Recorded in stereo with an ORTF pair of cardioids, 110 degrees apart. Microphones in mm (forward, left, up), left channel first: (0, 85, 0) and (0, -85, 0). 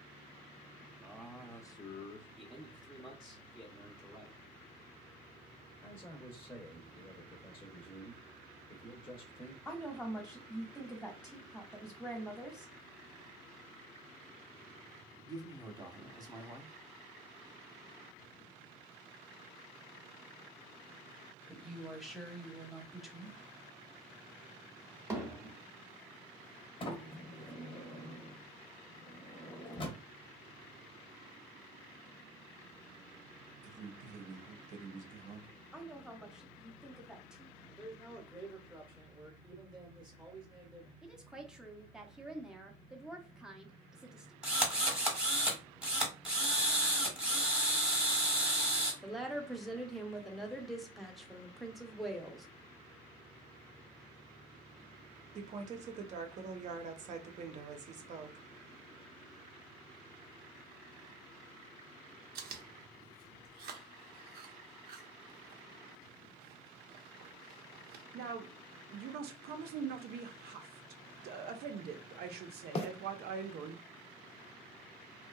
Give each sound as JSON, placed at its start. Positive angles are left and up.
{"t": 1.0, "sound": "a man speaking", "azimuth_deg": -10, "distance_m": 0.7}
{"t": 2.4, "sound": "a man speaking", "azimuth_deg": 0, "distance_m": 0.7}
{"t": 5.8, "sound": "a man speaking", "azimuth_deg": 15, "distance_m": 0.7}
{"t": 9.7, "sound": "a woman speaking", "azimuth_deg": -5, "distance_m": 1.1}
{"t": 15.3, "sound": "a man speaking", "azimuth_deg": -25, "distance_m": 0.9}
{"t": 21.5, "sound": "a woman speaking", "azimuth_deg": 0, "distance_m": 1.0}
{"t": 25.1, "sound": "hammering", "azimuth_deg": -15, "distance_m": 1.0}
{"t": 26.8, "sound": "a sliding door", "azimuth_deg": 30, "distance_m": 0.7}
{"t": 33.6, "sound": "a man speaking", "azimuth_deg": -50, "distance_m": 0.8}
{"t": 35.7, "sound": "a woman speaking", "azimuth_deg": -5, "distance_m": 1.0}
{"t": 37.7, "sound": "a man speaking", "azimuth_deg": -10, "distance_m": 0.8}
{"t": 41.0, "sound": "a woman speaking", "azimuth_deg": -5, "distance_m": 0.6}
{"t": 44.4, "sound": "a drill", "azimuth_deg": -5, "distance_m": 1.0}
{"t": 49.0, "sound": "a woman speaking", "azimuth_deg": 0, "distance_m": 0.7}
{"t": 55.4, "sound": "a woman speaking", "azimuth_deg": -45, "distance_m": 0.7}
{"t": 62.4, "sound": "chewing", "azimuth_deg": -65, "distance_m": 0.7}
{"t": 68.1, "sound": "a woman speaking", "azimuth_deg": -65, "distance_m": 0.7}
{"t": 72.8, "sound": "a bird", "azimuth_deg": 35, "distance_m": 0.6}